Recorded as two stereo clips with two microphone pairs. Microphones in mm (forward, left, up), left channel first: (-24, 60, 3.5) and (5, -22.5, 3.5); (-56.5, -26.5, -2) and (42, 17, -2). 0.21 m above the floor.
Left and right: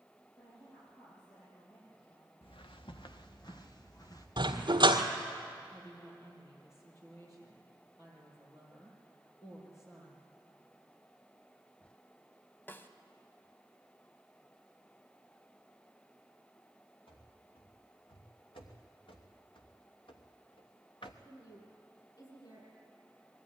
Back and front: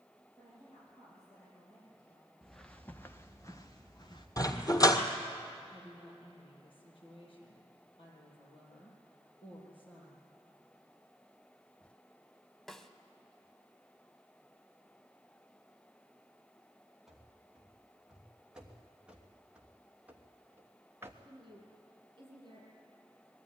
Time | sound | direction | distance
0.4 | a woman speaking | 120° left | 9.5 m
2.4 | footsteps | 115° left | 1.1 m
4.4 | a dog barking | 100° right | 1.7 m
5.7 | a woman speaking | 170° left | 6.5 m
12.7 | a snare drum | 125° left | 1.0 m
17.1 | running footsteps | 110° left | 4 m
21.2 | a woman speaking | 70° left | 7 m